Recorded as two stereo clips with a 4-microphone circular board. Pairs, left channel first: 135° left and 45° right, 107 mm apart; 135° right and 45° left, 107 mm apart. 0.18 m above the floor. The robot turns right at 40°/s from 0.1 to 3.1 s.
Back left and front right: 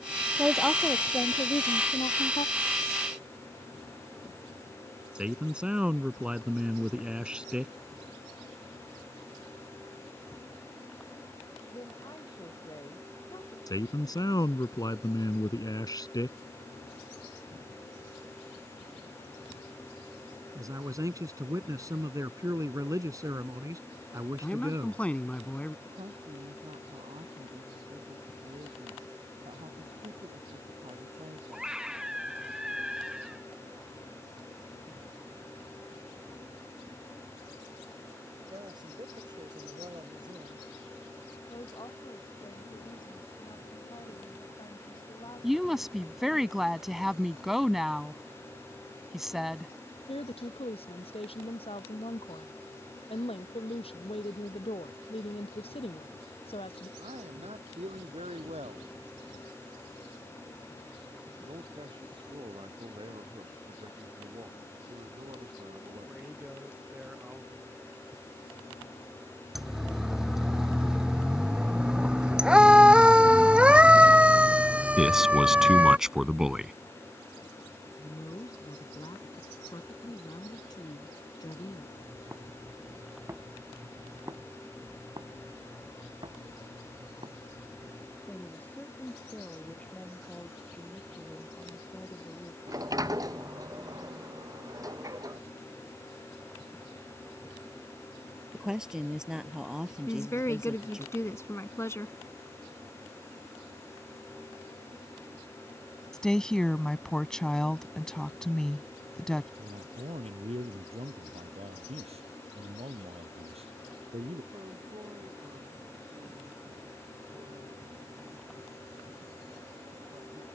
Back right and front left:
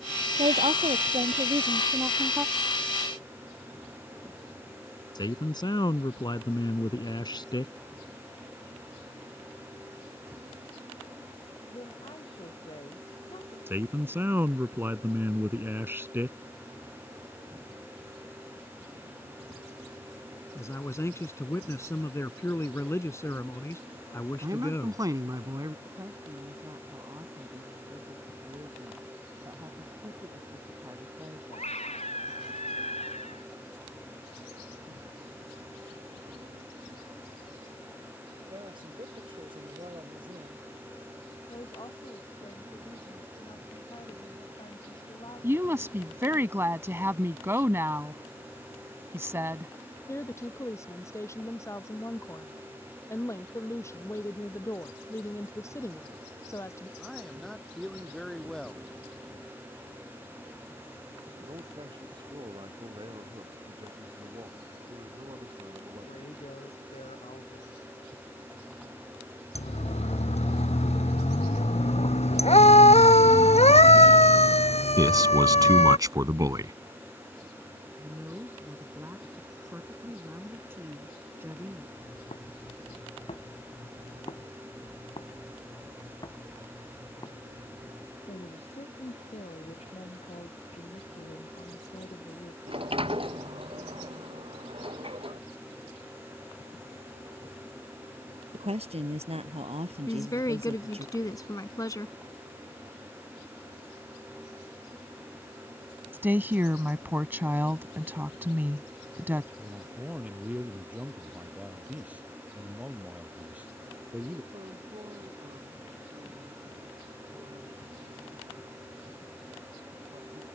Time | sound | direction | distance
0.4 | a woman speaking | 40° left | ?
5.2 | a man speaking | 120° right | ?
11.7 | a woman speaking | 175° right | ?
13.7 | a man speaking | 105° left | ?
20.6 | a man speaking | 85° right | ?
24.4 | a man speaking | 65° left | ?
25.9 | a woman speaking | 15° right | ?
31.5 | a scream | 130° right | ?
38.5 | a man speaking | 5° left | ?
41.5 | a woman speaking | straight behind | ?
45.4 | a woman speaking | 35° left | ?
50.1 | a woman speaking | 160° left | ?
57.0 | a man speaking | 50° right | ?
61.4 | a man speaking | 5° right | ?
66.1 | a man speaking | 125° right | ?
69.5 | a siren | 130° right | ?
75.0 | a man speaking | 35° left | ?
78.0 | a woman speaking | 105° left | ?
82.0 | footsteps | 120° right | ?
88.3 | a woman speaking | 150° right | ?
92.7 | a sliding door | 10° left | ?
98.5 | a woman speaking | 40° left | ?
100.1 | a woman speaking | 175° right | ?
106.1 | a woman speaking | 65° left | ?
109.6 | a man speaking | 30° right | ?
114.5 | a woman speaking | 5° left | ?